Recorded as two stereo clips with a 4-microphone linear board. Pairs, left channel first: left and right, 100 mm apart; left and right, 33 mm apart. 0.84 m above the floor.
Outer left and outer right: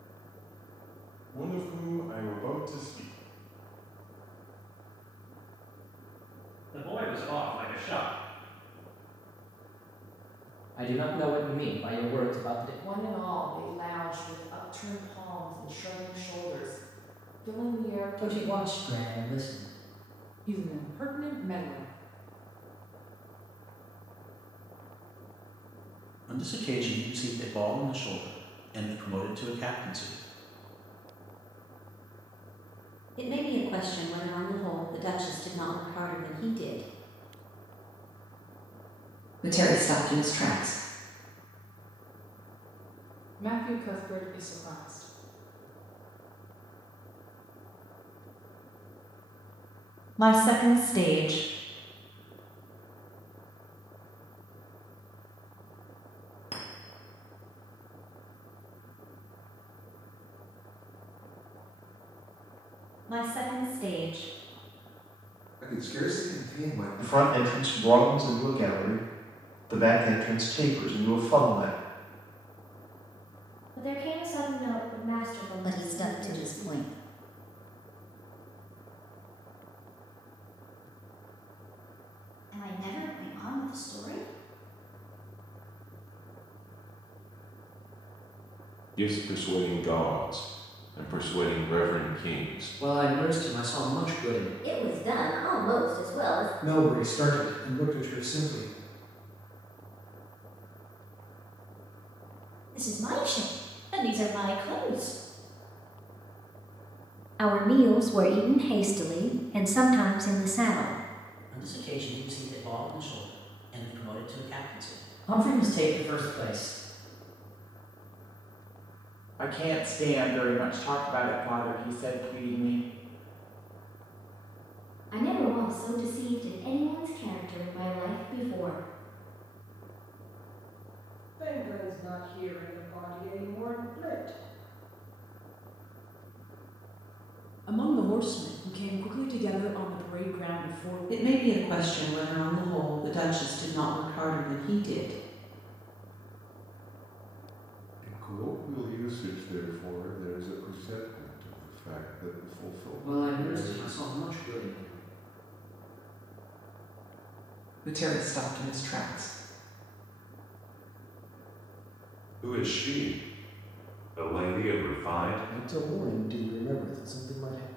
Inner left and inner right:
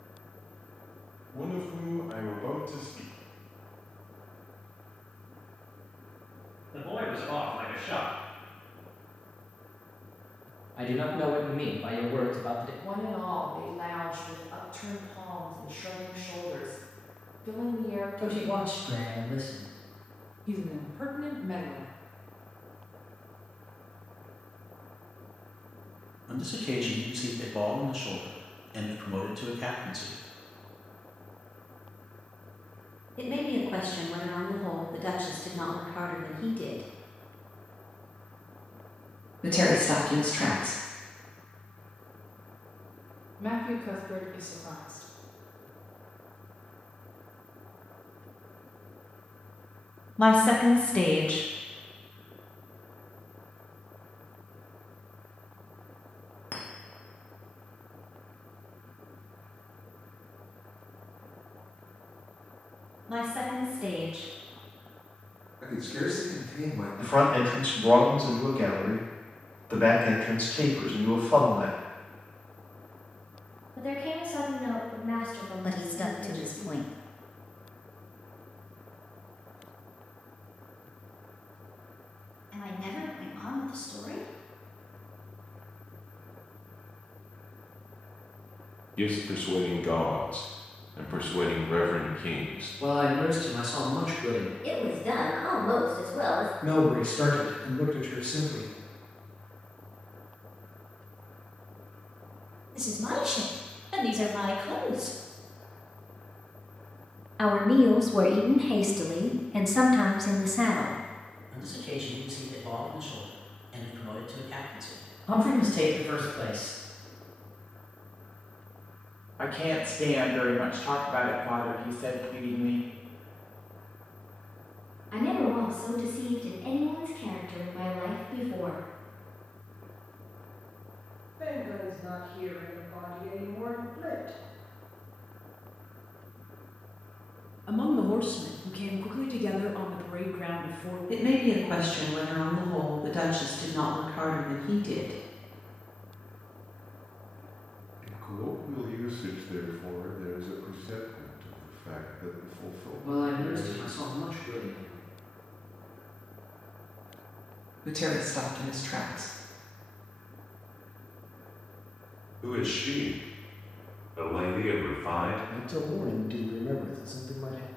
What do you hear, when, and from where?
1.3 s a man speaking: 55° left (ahead or behind), 1.9 m
6.7 s a man speaking: 25° left (ahead or behind), 1.2 m
10.8 s a man speaking: 30° left (ahead or behind), 0.9 m
12.8 s a woman speaking: 50° left (ahead or behind), 0.9 m
18.2 s a man speaking: 65° left (ahead or behind), 1.8 m
20.5 s a woman speaking: 10° right (ahead or behind), 1.1 m
26.3 s a man speaking: 5° right (ahead or behind), 0.6 m
33.2 s a woman speaking: 60° left (ahead or behind), 1.0 m
39.4 s a woman speaking: 40° left (ahead or behind), 1.3 m
43.4 s a woman speaking: 55° left (ahead or behind), 1.5 m
50.2 s a woman speaking: 40° left (ahead or behind), 0.7 m
56.5 s a clink: 80° left, 0.6 m
63.1 s a woman speaking: 15° right (ahead or behind), 0.8 m
65.6 s a man speaking: 10° left (ahead or behind), 1.4 m
67.0 s a man speaking: 60° left (ahead or behind), 1.8 m
73.8 s a woman speaking: 60° left (ahead or behind), 1.4 m
75.6 s a woman speaking: 45° left (ahead or behind), 0.6 m
82.5 s a woman speaking: 30° left (ahead or behind), 1.8 m
89.0 s a man speaking: 45° left (ahead or behind), 0.8 m
92.8 s a man speaking: centre (ahead or behind), 1.3 m
94.6 s a woman speaking: 45° left (ahead or behind), 1.7 m
96.6 s a man speaking: 40° left (ahead or behind), 1.6 m
102.8 s a woman speaking: 15° right (ahead or behind), 1.2 m
107.4 s a woman speaking: centre (ahead or behind), 0.7 m
111.5 s a man speaking: 10° right (ahead or behind), 1.8 m
115.3 s a man speaking: 45° left (ahead or behind), 1.7 m
119.4 s a woman speaking: 55° left (ahead or behind), 1.3 m
125.1 s a woman speaking: 40° left (ahead or behind), 1.4 m
131.4 s a woman speaking: 65° left (ahead or behind), 1.6 m
137.7 s a woman speaking: 50° left (ahead or behind), 0.8 m
141.1 s a woman speaking: 55° left (ahead or behind), 1.1 m
148.0 s a man speaking: 45° right (ahead or behind), 0.9 m
153.0 s a man speaking: 30° left (ahead or behind), 1.8 m
157.8 s a woman speaking: 20° left (ahead or behind), 1.0 m
162.4 s a man speaking: 10° left (ahead or behind), 1.6 m
165.5 s a man speaking: 40° left (ahead or behind), 0.8 m